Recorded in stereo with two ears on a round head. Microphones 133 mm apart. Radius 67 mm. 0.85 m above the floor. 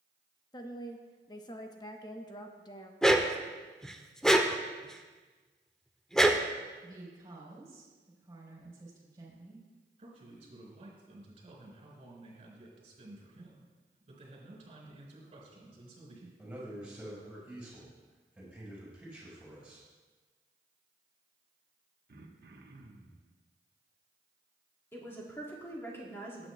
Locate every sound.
0.5 s a woman speaking: 30° left (ahead or behind), 0.8 m
3.0 s a dog barking: 5° left (ahead or behind), 0.6 m
6.8 s a woman speaking: 20° right (ahead or behind), 3.5 m
10.0 s a man speaking: 45° right (ahead or behind), 4 m
16.4 s a man speaking: 5° right (ahead or behind), 5 m
22.1 s throat clearing: 65° right (ahead or behind), 1.1 m
24.9 s a woman speaking: 15° left (ahead or behind), 1.9 m